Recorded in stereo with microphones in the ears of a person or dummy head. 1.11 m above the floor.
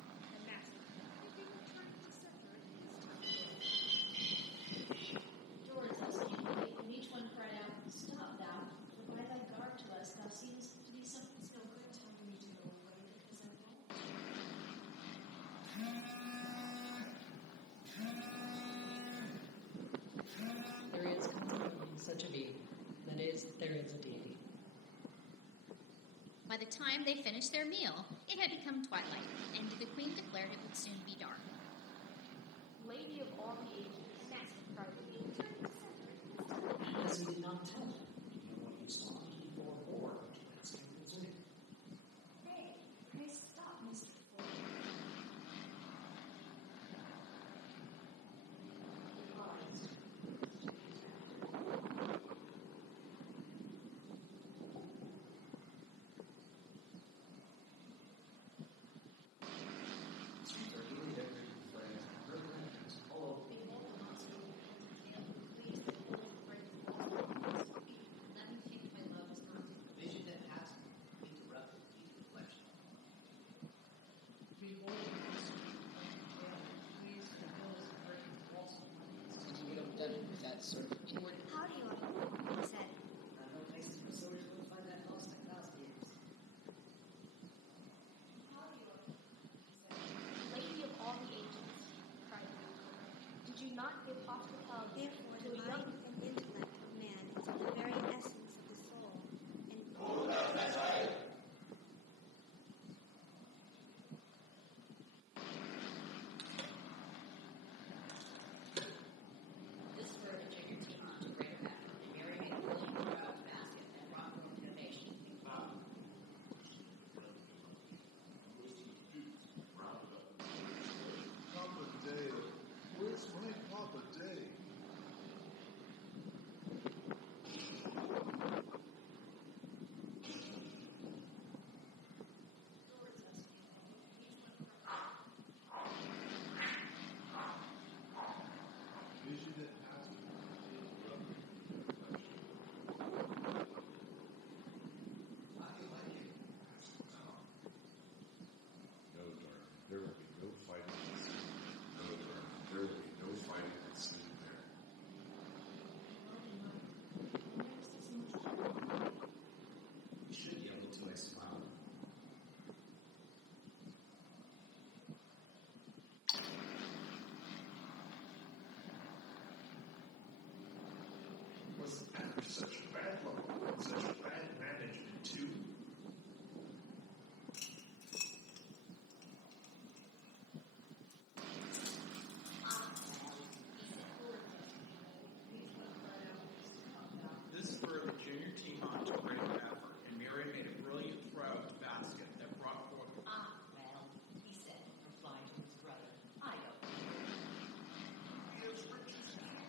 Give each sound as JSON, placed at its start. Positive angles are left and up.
{"t": 0.3, "sound": "a woman speaking", "side_deg": 50, "distance_m": 0.8}
{"t": 3.1, "sound": "a bird", "side_deg": -40, "distance_m": 1.8}
{"t": 5.6, "sound": "a woman speaking", "side_deg": 30, "distance_m": 3.0}
{"t": 11.3, "sound": "a woman speaking", "side_deg": 65, "distance_m": 2.5}
{"t": 15.6, "sound": "a phone buzzing", "side_deg": 0, "distance_m": 3.0}
{"t": 20.9, "sound": "a man speaking", "side_deg": 60, "distance_m": 1.2}
{"t": 26.5, "sound": "a woman speaking", "side_deg": 55, "distance_m": 0.6}
{"t": 32.8, "sound": "a woman speaking", "side_deg": 0, "distance_m": 0.6}
{"t": 34.2, "sound": "a woman speaking", "side_deg": -20, "distance_m": 1.4}
{"t": 36.8, "sound": "a man speaking", "side_deg": 45, "distance_m": 3.5}
{"t": 42.4, "sound": "a woman speaking", "side_deg": -50, "distance_m": 3.0}
{"t": 49.1, "sound": "a woman speaking", "side_deg": 25, "distance_m": 4.5}
{"t": 54.8, "sound": "knocking", "side_deg": 45, "distance_m": 1.4}
{"t": 60.4, "sound": "a man speaking", "side_deg": -5, "distance_m": 4.0}
{"t": 63.5, "sound": "a woman speaking", "side_deg": 75, "distance_m": 2.5}
{"t": 68.2, "sound": "a woman speaking", "side_deg": -40, "distance_m": 0.9}
{"t": 69.9, "sound": "a man speaking", "side_deg": 60, "distance_m": 2.0}
{"t": 74.6, "sound": "a woman speaking", "side_deg": 85, "distance_m": 1.4}
{"t": 79.5, "sound": "a man speaking", "side_deg": 20, "distance_m": 0.8}
{"t": 81.5, "sound": "a woman speaking", "side_deg": 70, "distance_m": 0.7}
{"t": 83.4, "sound": "a man speaking", "side_deg": 45, "distance_m": 3.0}
{"t": 88.4, "sound": "a woman speaking", "side_deg": -30, "distance_m": 2.5}
{"t": 90.4, "sound": "a woman speaking", "side_deg": -10, "distance_m": 1.0}
{"t": 95.0, "sound": "a woman speaking", "side_deg": 45, "distance_m": 0.6}
{"t": 99.9, "sound": "a shout", "side_deg": 25, "distance_m": 4.5}
{"t": 106.4, "sound": "a crack", "side_deg": -30, "distance_m": 0.8}
{"t": 109.9, "sound": "a woman speaking", "side_deg": -40, "distance_m": 1.6}
{"t": 115.4, "sound": "a man speaking", "side_deg": 60, "distance_m": 4.5}
{"t": 121.5, "sound": "a man speaking", "side_deg": 15, "distance_m": 1.0}
{"t": 127.4, "sound": "a rattle", "side_deg": 5, "distance_m": 2.0}
{"t": 132.9, "sound": "a woman speaking", "side_deg": -65, "distance_m": 1.9}
{"t": 134.8, "sound": "a whoosh", "side_deg": 20, "distance_m": 3.0}
{"t": 139.1, "sound": "a man speaking", "side_deg": 60, "distance_m": 4.0}
{"t": 145.6, "sound": "a man speaking", "side_deg": -20, "distance_m": 2.5}
{"t": 149.1, "sound": "a man speaking", "side_deg": 40, "distance_m": 0.6}
{"t": 151.9, "sound": "a man speaking", "side_deg": 40, "distance_m": 4.0}
{"t": 156.1, "sound": "a woman speaking", "side_deg": 20, "distance_m": 4.5}
{"t": 160.2, "sound": "a man speaking", "side_deg": -70, "distance_m": 3.5}
{"t": 166.3, "sound": "a splash", "side_deg": 75, "distance_m": 0.7}
{"t": 171.8, "sound": "a man speaking", "side_deg": 0, "distance_m": 4.5}
{"t": 177.5, "sound": "cutlery clinking", "side_deg": 60, "distance_m": 0.6}
{"t": 182.6, "sound": "a woman speaking", "side_deg": 45, "distance_m": 4.0}
{"t": 184.1, "sound": "a woman speaking", "side_deg": 0, "distance_m": 4.5}
{"t": 187.5, "sound": "a woman speaking", "side_deg": 65, "distance_m": 1.3}
{"t": 193.2, "sound": "a woman speaking", "side_deg": 65, "distance_m": 3.0}
{"t": 198.2, "sound": "a man speaking", "side_deg": 85, "distance_m": 2.0}